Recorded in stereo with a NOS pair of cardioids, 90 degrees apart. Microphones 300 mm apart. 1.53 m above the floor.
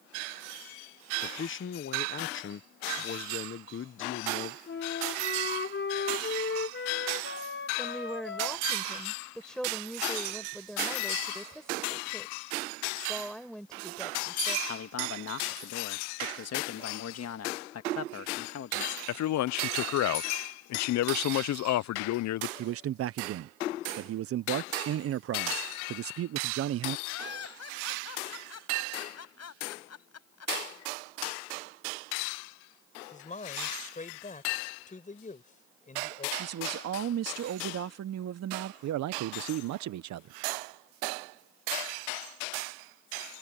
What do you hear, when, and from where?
1.2 s a man speaking: 40° left
4.7 s a flute: 40° left
7.8 s a woman speaking: straight ahead
14.7 s a man speaking: 55° left
19.1 s a man speaking: 65° left
22.6 s a man speaking: 50° right
27.1 s laughter: 55° left
33.1 s a man speaking: 25° left
36.4 s a woman speaking: 60° right
38.8 s a man speaking: 70° right